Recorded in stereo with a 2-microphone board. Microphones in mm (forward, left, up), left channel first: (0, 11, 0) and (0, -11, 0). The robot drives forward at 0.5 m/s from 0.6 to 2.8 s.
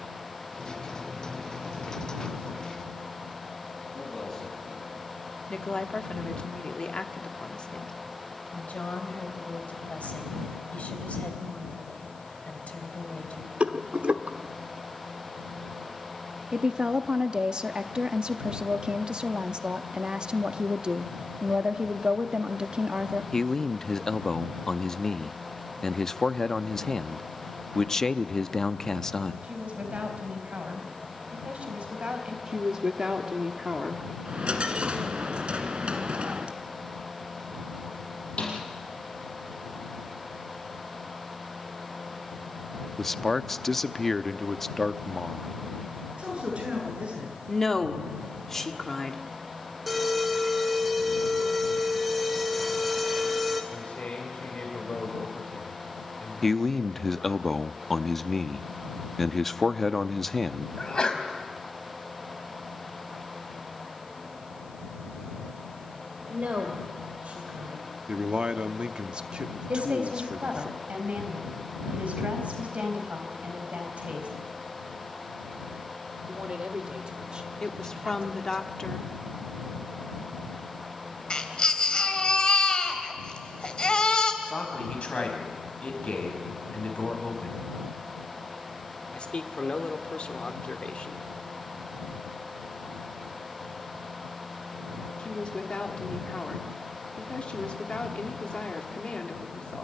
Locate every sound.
3.9 s a man speaking: 10° left (ahead or behind), 4.5 m
5.5 s a woman speaking: 45° left (ahead or behind), 1.2 m
8.5 s a woman speaking: 75° left (ahead or behind), 3 m
13.6 s a rattle: 65° right (ahead or behind), 1.0 m
16.5 s a woman speaking: 35° right (ahead or behind), 0.6 m
23.3 s a man speaking: 20° left (ahead or behind), 0.5 m
29.4 s a woman speaking: 65° right (ahead or behind), 4 m
32.5 s a woman speaking: 30° right (ahead or behind), 1.3 m
34.2 s a dropped coin: 45° right (ahead or behind), 1.7 m
38.4 s a snare drum: 60° left (ahead or behind), 6 m
43.0 s a man speaking: 10° left (ahead or behind), 0.7 m
46.2 s a man speaking: 45° right (ahead or behind), 8.5 m
47.5 s a woman speaking: 20° left (ahead or behind), 1.7 m
49.9 s an alarm: 5° left (ahead or behind), 2.5 m
53.7 s a man speaking: 75° left (ahead or behind), 3 m
56.4 s a man speaking: 15° left (ahead or behind), 0.7 m
60.8 s a sneeze: 40° left (ahead or behind), 4 m
66.3 s a woman speaking: 70° right (ahead or behind), 2.5 m
68.1 s a man speaking: 40° right (ahead or behind), 0.8 m
69.7 s a woman speaking: 65° right (ahead or behind), 4.5 m
76.3 s a man speaking: 40° right (ahead or behind), 2 m
77.6 s a woman speaking: 20° left (ahead or behind), 1.5 m
81.3 s a baby crying: 35° left (ahead or behind), 2.5 m
84.4 s a man speaking: 55° left (ahead or behind), 5.5 m
89.1 s a man speaking: 45° left (ahead or behind), 2 m
95.2 s a woman speaking: 55° left (ahead or behind), 1.8 m